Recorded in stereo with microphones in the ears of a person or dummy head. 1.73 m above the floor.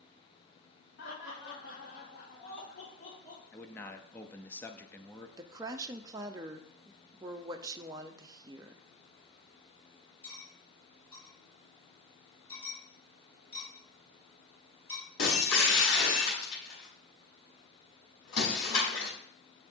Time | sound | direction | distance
1.0 | laughter | 75° left (ahead or behind) | 2 m
3.5 | a man speaking | 10° left (ahead or behind) | 0.6 m
5.4 | a woman speaking | 25° right (ahead or behind) | 0.6 m
10.2 | cutlery clinking | 30° left (ahead or behind) | 3.5 m
15.2 | breaking glass | 75° left (ahead or behind) | 5.5 m